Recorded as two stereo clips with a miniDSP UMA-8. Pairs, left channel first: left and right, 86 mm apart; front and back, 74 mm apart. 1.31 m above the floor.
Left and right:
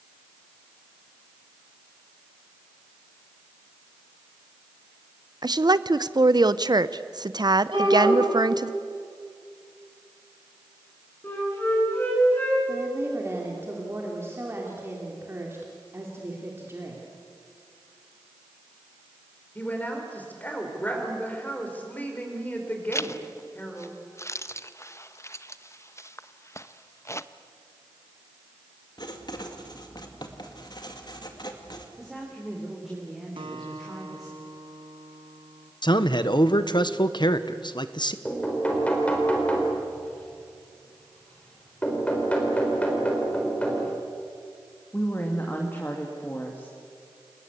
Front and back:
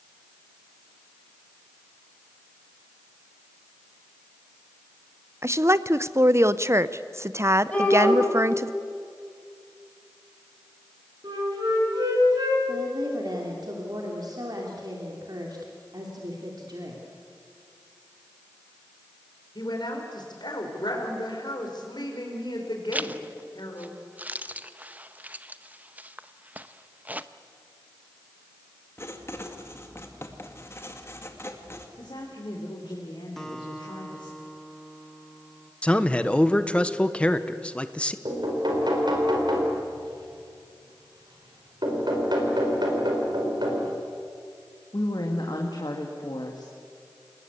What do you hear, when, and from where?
5.4 s a woman speaking: 125° right, 0.7 m
7.7 s a shout: 70° right, 7 m
11.2 s a flute: 155° left, 9 m
12.7 s a woman speaking: 150° right, 3 m
19.6 s a woman speaking: 20° left, 5 m
22.9 s a zipper: 125° left, 0.6 m
29.0 s writing: 55° left, 2 m
32.0 s a woman speaking: 5° right, 3.5 m
33.4 s a guitar: 85° right, 2.0 m
35.8 s a man speaking: 75° left, 1.1 m
38.2 s knocking: 165° left, 4.5 m
44.9 s a woman speaking: 25° left, 2.5 m